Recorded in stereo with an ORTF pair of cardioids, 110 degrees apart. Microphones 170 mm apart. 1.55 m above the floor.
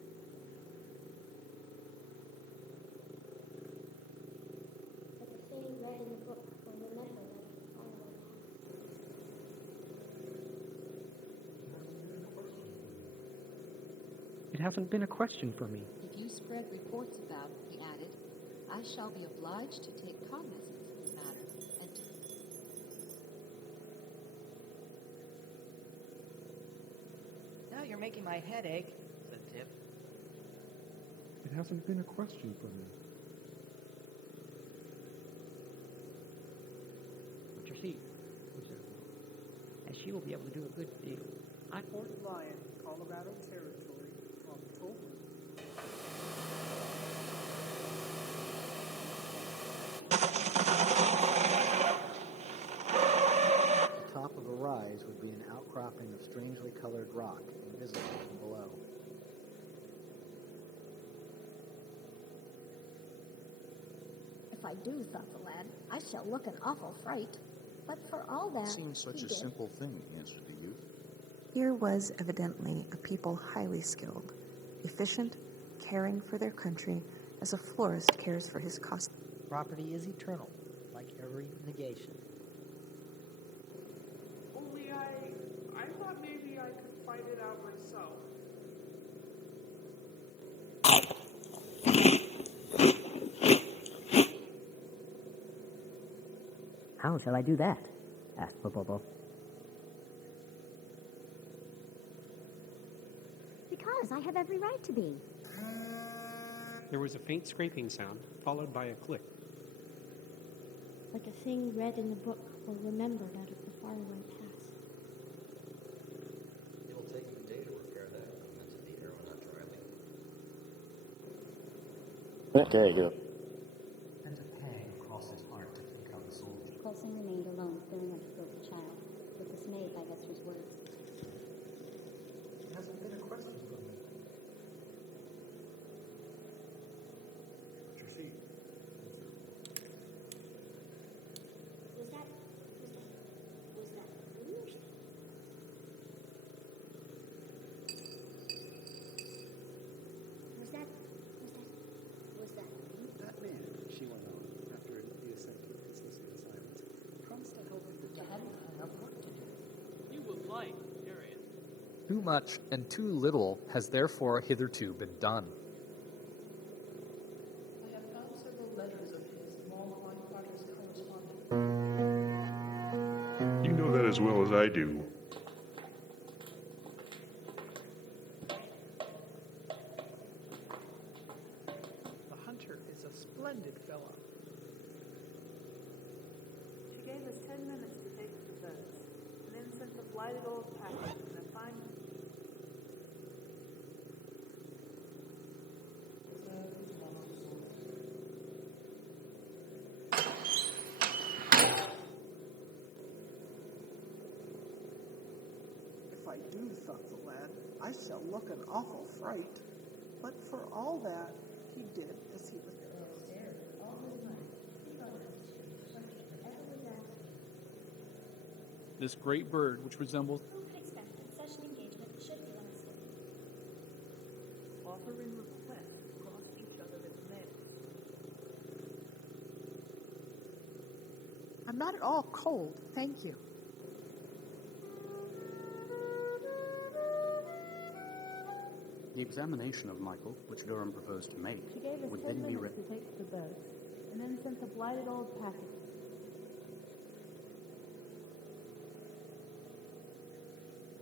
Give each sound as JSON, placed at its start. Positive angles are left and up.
{"t": 5.2, "sound": "a woman speaking", "azimuth_deg": 20, "distance_m": 6.0}
{"t": 11.6, "sound": "a man speaking", "azimuth_deg": 30, "distance_m": 7.5}
{"t": 14.5, "sound": "a man speaking", "azimuth_deg": -10, "distance_m": 0.8}
{"t": 16.0, "sound": "a woman speaking", "azimuth_deg": 25, "distance_m": 2.5}
{"t": 21.0, "sound": "keys jangling", "azimuth_deg": -50, "distance_m": 4.5}
{"t": 27.7, "sound": "a man speaking", "azimuth_deg": -60, "distance_m": 1.8}
{"t": 31.4, "sound": "a man speaking", "azimuth_deg": -60, "distance_m": 1.1}
{"t": 37.6, "sound": "a man speaking", "azimuth_deg": -10, "distance_m": 1.2}
{"t": 41.9, "sound": "a woman speaking", "azimuth_deg": 15, "distance_m": 4.5}
{"t": 45.6, "sound": "a hair dryer", "azimuth_deg": 0, "distance_m": 6.0}
{"t": 50.1, "sound": "sawing", "azimuth_deg": -40, "distance_m": 1.4}
{"t": 54.0, "sound": "a man speaking", "azimuth_deg": -25, "distance_m": 1.2}
{"t": 57.9, "sound": "an explosion", "azimuth_deg": -70, "distance_m": 2.5}
{"t": 64.5, "sound": "a woman speaking", "azimuth_deg": 25, "distance_m": 1.8}
{"t": 68.6, "sound": "a man speaking", "azimuth_deg": 25, "distance_m": 0.9}
{"t": 71.5, "sound": "a woman speaking", "azimuth_deg": -20, "distance_m": 0.9}
{"t": 78.1, "sound": "chopping", "azimuth_deg": -50, "distance_m": 0.5}
{"t": 79.5, "sound": "a man speaking", "azimuth_deg": -5, "distance_m": 1.5}
{"t": 84.5, "sound": "a woman speaking", "azimuth_deg": 60, "distance_m": 5.0}
{"t": 90.8, "sound": "chewing", "azimuth_deg": 35, "distance_m": 0.6}
{"t": 97.0, "sound": "a man speaking", "azimuth_deg": 15, "distance_m": 0.6}
{"t": 103.7, "sound": "a woman speaking", "azimuth_deg": 65, "distance_m": 0.5}
{"t": 105.4, "sound": "a phone buzzing", "azimuth_deg": 20, "distance_m": 3.5}
{"t": 106.9, "sound": "a man speaking", "azimuth_deg": 45, "distance_m": 1.2}
{"t": 111.1, "sound": "a woman speaking", "azimuth_deg": 45, "distance_m": 1.7}
{"t": 116.9, "sound": "a man speaking", "azimuth_deg": -70, "distance_m": 6.0}
{"t": 122.5, "sound": "a rattle", "azimuth_deg": -25, "distance_m": 0.7}
{"t": 124.2, "sound": "a man speaking", "azimuth_deg": 20, "distance_m": 8.5}
{"t": 126.8, "sound": "a woman speaking", "azimuth_deg": 35, "distance_m": 2.5}
{"t": 130.9, "sound": "a drawer", "azimuth_deg": 45, "distance_m": 8.0}
{"t": 132.6, "sound": "a man speaking", "azimuth_deg": -20, "distance_m": 7.0}
{"t": 137.9, "sound": "a man speaking", "azimuth_deg": -15, "distance_m": 4.5}
{"t": 139.7, "sound": "crushing", "azimuth_deg": -35, "distance_m": 2.5}
{"t": 141.9, "sound": "a woman speaking", "azimuth_deg": -45, "distance_m": 6.0}
{"t": 147.9, "sound": "a dropped coin", "azimuth_deg": -65, "distance_m": 6.5}
{"t": 150.6, "sound": "a woman speaking", "azimuth_deg": -60, "distance_m": 3.5}
{"t": 153.2, "sound": "a man speaking", "azimuth_deg": -65, "distance_m": 3.5}
{"t": 158.1, "sound": "a man speaking", "azimuth_deg": 25, "distance_m": 8.5}
{"t": 160.1, "sound": "a woman speaking", "azimuth_deg": -5, "distance_m": 3.5}
{"t": 162.1, "sound": "a man speaking", "azimuth_deg": 20, "distance_m": 0.5}
{"t": 167.8, "sound": "a woman speaking", "azimuth_deg": 65, "distance_m": 8.5}
{"t": 171.5, "sound": "a piano", "azimuth_deg": -25, "distance_m": 0.7}
{"t": 173.6, "sound": "a man speaking", "azimuth_deg": 5, "distance_m": 1.9}
{"t": 175.3, "sound": "a rattle", "azimuth_deg": -30, "distance_m": 3.0}
{"t": 182.3, "sound": "a woman speaking", "azimuth_deg": -65, "distance_m": 1.3}
{"t": 186.9, "sound": "a woman speaking", "azimuth_deg": 15, "distance_m": 4.0}
{"t": 190.8, "sound": "a zipper", "azimuth_deg": -40, "distance_m": 1.2}
{"t": 196.4, "sound": "a woman speaking", "azimuth_deg": 45, "distance_m": 9.0}
{"t": 200.1, "sound": "a door slam", "azimuth_deg": -60, "distance_m": 2.0}
{"t": 206.1, "sound": "a woman speaking", "azimuth_deg": -20, "distance_m": 2.5}
{"t": 212.8, "sound": "a woman speaking", "azimuth_deg": 50, "distance_m": 8.0}
{"t": 219.0, "sound": "a man speaking", "azimuth_deg": 45, "distance_m": 0.5}
{"t": 220.5, "sound": "a woman speaking", "azimuth_deg": -35, "distance_m": 7.5}
{"t": 224.8, "sound": "a woman speaking", "azimuth_deg": -10, "distance_m": 2.5}
{"t": 231.7, "sound": "a woman speaking", "azimuth_deg": 20, "distance_m": 0.7}
{"t": 234.8, "sound": "a flute", "azimuth_deg": 25, "distance_m": 2.0}
{"t": 239.1, "sound": "a man speaking", "azimuth_deg": 25, "distance_m": 1.3}
{"t": 241.7, "sound": "a woman speaking", "azimuth_deg": 30, "distance_m": 1.8}